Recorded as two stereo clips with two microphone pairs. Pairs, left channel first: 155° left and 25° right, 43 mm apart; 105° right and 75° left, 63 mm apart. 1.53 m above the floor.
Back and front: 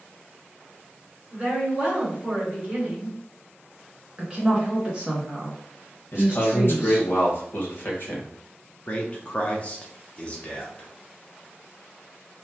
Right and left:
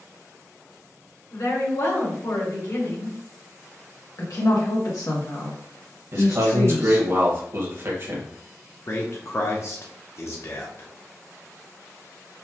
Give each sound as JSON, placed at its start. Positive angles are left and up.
{"t": 1.3, "sound": "a woman speaking", "azimuth_deg": -90, "distance_m": 2.0}
{"t": 4.2, "sound": "a woman speaking", "azimuth_deg": -90, "distance_m": 1.0}
{"t": 6.1, "sound": "a man speaking", "azimuth_deg": 120, "distance_m": 1.4}
{"t": 8.9, "sound": "a man speaking", "azimuth_deg": -145, "distance_m": 0.7}